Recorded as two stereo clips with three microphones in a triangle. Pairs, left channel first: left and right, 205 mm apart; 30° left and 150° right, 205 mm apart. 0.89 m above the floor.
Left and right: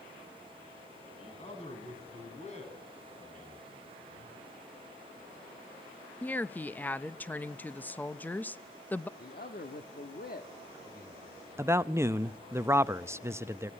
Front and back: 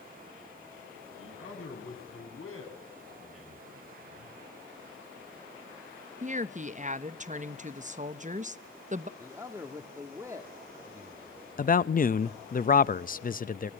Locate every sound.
1.2 s a man speaking: 30° left, 8.5 m; by 4.3 s 40° left, 8.5 m
6.2 s a woman speaking: 170° left, 0.7 m
9.2 s a man speaking: 135° left, 1.4 m
11.6 s a man speaking: 15° right, 0.6 m